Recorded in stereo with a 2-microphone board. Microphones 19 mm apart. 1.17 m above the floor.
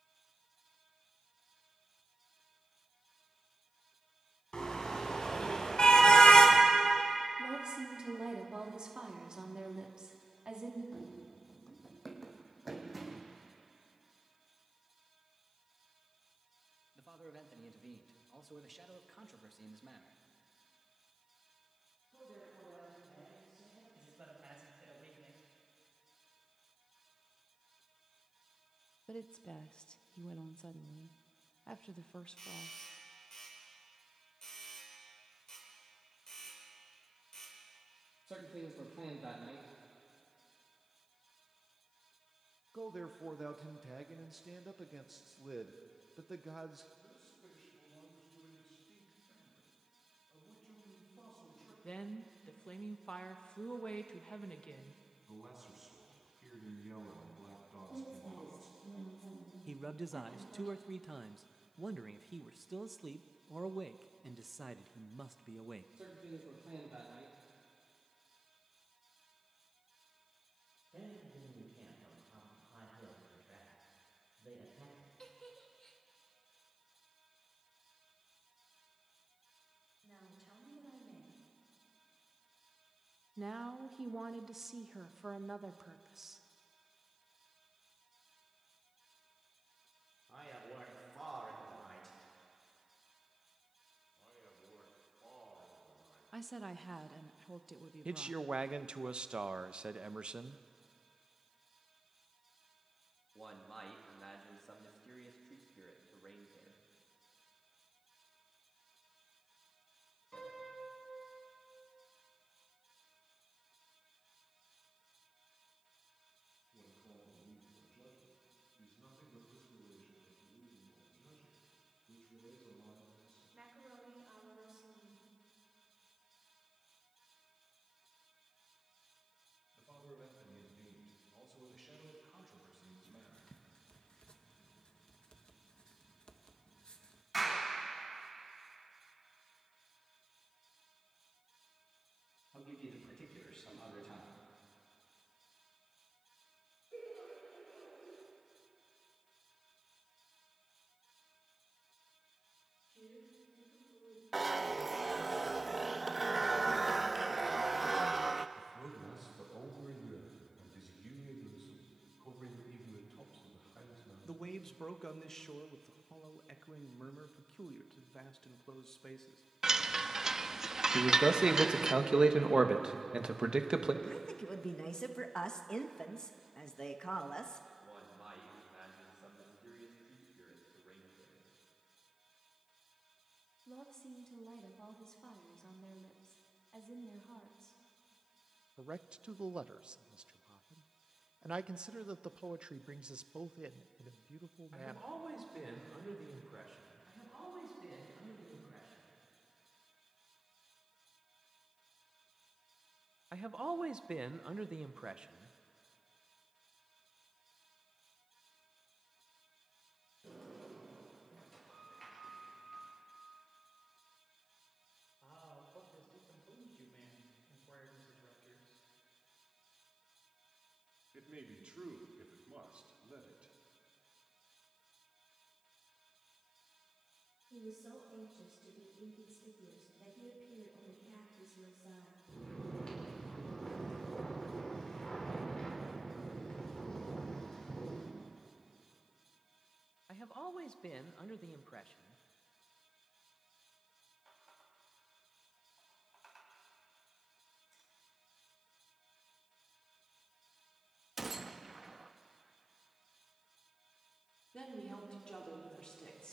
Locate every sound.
4.5 s a car horn: 50° left (ahead or behind), 3.5 m; by 6.6 s 60° left (ahead or behind), 2.5 m
7.4 s a woman speaking: 50° right (ahead or behind), 3 m
10.9 s running footsteps: 45° left (ahead or behind), 3 m; by 13.3 s 10° right (ahead or behind), 4 m
16.9 s a man speaking: centre (ahead or behind), 1.6 m
22.1 s a man speaking: 25° left (ahead or behind), 9 m
23.9 s a man speaking: 50° right (ahead or behind), 6 m
29.1 s a woman speaking: 50° left (ahead or behind), 0.6 m
32.4 s a doorbell: 35° left (ahead or behind), 6 m
38.3 s a man speaking: 20° right (ahead or behind), 2 m
42.7 s a man speaking: 10° right (ahead or behind), 0.9 m
47.0 s a man speaking: 20° left (ahead or behind), 7.5 m
51.8 s a woman speaking: 60° left (ahead or behind), 1.3 m
55.3 s a man speaking: 15° right (ahead or behind), 8 m
57.9 s a woman speaking: 25° left (ahead or behind), 6.5 m
59.7 s a man speaking: 5° right (ahead or behind), 0.6 m
66.0 s a man speaking: 70° right (ahead or behind), 2.5 m
70.9 s a man speaking: 55° right (ahead or behind), 4 m
75.2 s a giggle: 35° left (ahead or behind), 2.0 m
80.0 s a woman speaking: 5° right (ahead or behind), 5.5 m
83.4 s a woman speaking: 15° right (ahead or behind), 0.9 m
90.3 s a man speaking: 10° left (ahead or behind), 4.5 m
94.2 s a man speaking: 10° left (ahead or behind), 7.5 m
96.3 s a woman speaking: centre (ahead or behind), 0.9 m
98.0 s a man speaking: 65° right (ahead or behind), 0.6 m
103.3 s a man speaking: 20° left (ahead or behind), 2.5 m
110.3 s a piano: 70° left (ahead or behind), 7.5 m
116.7 s a man speaking: 60° left (ahead or behind), 9.5 m
123.5 s a woman speaking: 30° right (ahead or behind), 4.5 m
129.7 s a man speaking: centre (ahead or behind), 6 m
133.0 s writing: 65° left (ahead or behind), 1.2 m
137.3 s a clap: 10° right (ahead or behind), 9 m
142.5 s a man speaking: 40° left (ahead or behind), 6.5 m
146.9 s laughter: 85° left, 5 m
152.9 s a woman speaking: 80° left, 6 m
154.3 s a zipper: 5° right (ahead or behind), 0.6 m
158.6 s a man speaking: 5° left (ahead or behind), 7 m
164.2 s a man speaking: 25° left (ahead or behind), 1.1 m
169.6 s a chime: 25° right (ahead or behind), 0.6 m
170.9 s a man speaking: 60° right (ahead or behind), 1.4 m
174.0 s a woman speaking: 45° left (ahead or behind), 1.1 m
177.8 s a man speaking: 35° right (ahead or behind), 6 m
183.7 s a woman speaking: 35° left (ahead or behind), 1.7 m
188.8 s a man speaking: 65° right (ahead or behind), 0.6 m
194.7 s a man speaking: 15° right (ahead or behind), 4 m
197.1 s a man speaking: 15° right (ahead or behind), 9.5 m
203.3 s a man speaking: 55° right (ahead or behind), 0.8 m
210.2 s a sliding door: 10° left (ahead or behind), 5 m
215.2 s a man speaking: 75° left (ahead or behind), 5 m
221.1 s a man speaking: 85° right, 2.5 m
227.5 s a woman speaking: 5° right (ahead or behind), 6 m
232.3 s snoring: 50° left (ahead or behind), 4.5 m
240.1 s a man speaking: 55° left (ahead or behind), 0.8 m
244.2 s a running tap: 5° right (ahead or behind), 4.5 m
251.2 s a gunshot: 10° right (ahead or behind), 0.9 m
254.5 s a woman speaking: 60° left (ahead or behind), 3.5 m